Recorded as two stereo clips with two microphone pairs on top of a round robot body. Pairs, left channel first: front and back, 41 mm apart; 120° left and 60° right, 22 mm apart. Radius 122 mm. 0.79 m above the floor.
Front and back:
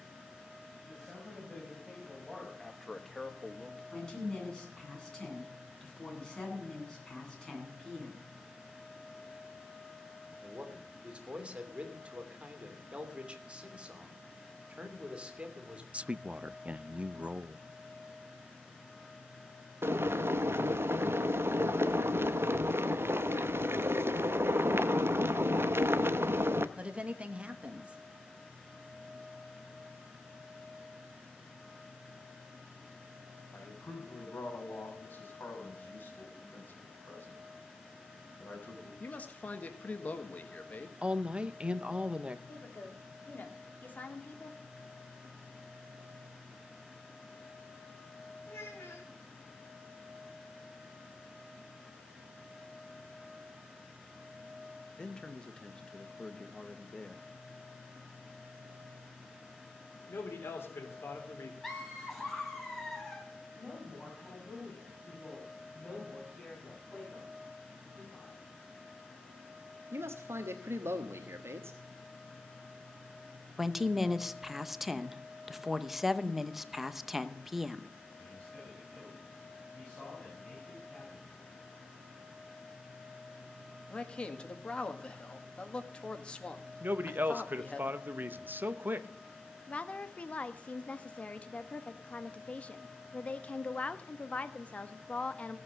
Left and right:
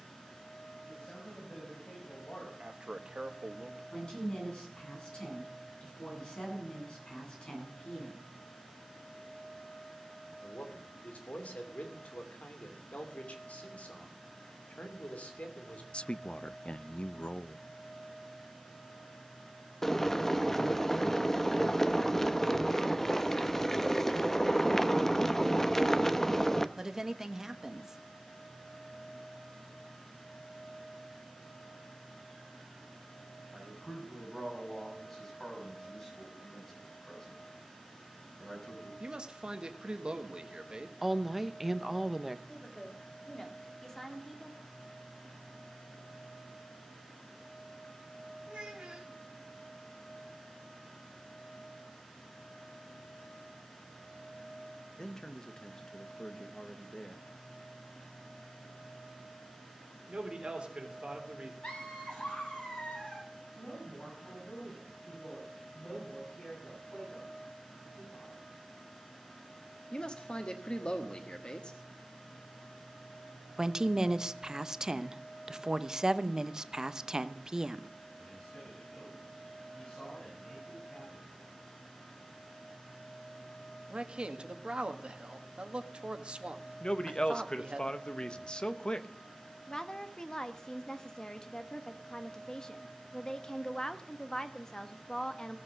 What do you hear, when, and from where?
0.9 s a man speaking: 85° left, 5.5 m; by 2.5 s 95° left, 5 m
2.6 s a man speaking: 75° right, 1.7 m
3.9 s a woman speaking: 75° left, 9.5 m
10.4 s a man speaking: 120° left, 3 m
15.9 s a man speaking: 135° left, 0.5 m
19.8 s boiling: 160° right, 0.8 m
26.8 s a woman speaking: 120° right, 1.0 m
33.5 s a man speaking: 45° left, 6 m
39.0 s a man speaking: 40° right, 1.7 m
41.0 s a woman speaking: 120° right, 1.0 m
42.5 s a woman speaking: 45° left, 3 m
48.5 s a child speaking: straight ahead, 3.5 m
54.9 s a man speaking: 60° left, 1.4 m
60.1 s a man speaking: 25° right, 3.5 m
61.6 s laughter: 85° left, 9 m
63.5 s a woman speaking: 70° left, 6.5 m
69.9 s a man speaking: 170° left, 1.2 m
73.6 s a woman speaking: 95° right, 1.1 m
78.2 s a man speaking: 70° left, 7 m
83.9 s a man speaking: 60° right, 1.8 m
86.8 s a man speaking: 165° left, 1.3 m
89.7 s a woman speaking: 60° left, 1.0 m